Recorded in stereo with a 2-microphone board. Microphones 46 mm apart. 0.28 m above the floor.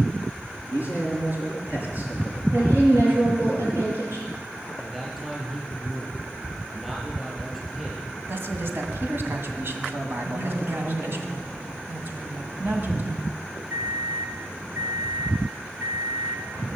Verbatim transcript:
These are measurable tests. An immeasurable advantage. At that time he could move, not without much pain. Lesson is that Peter's contribution to our Bible has been controversial. Not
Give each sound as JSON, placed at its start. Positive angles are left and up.
{"t": 0.7, "sound": "a man speaking", "side_deg": -45, "distance_m": 5.5}
{"t": 2.5, "sound": "a woman speaking", "side_deg": -55, "distance_m": 7.0}
{"t": 4.8, "sound": "a man speaking", "side_deg": -5, "distance_m": 6.5}
{"t": 8.3, "sound": "a man speaking", "side_deg": -55, "distance_m": 1.9}
{"t": 10.2, "sound": "a woman speaking", "side_deg": -45, "distance_m": 1.8}
{"t": 13.7, "sound": "a microwave", "side_deg": -35, "distance_m": 1.4}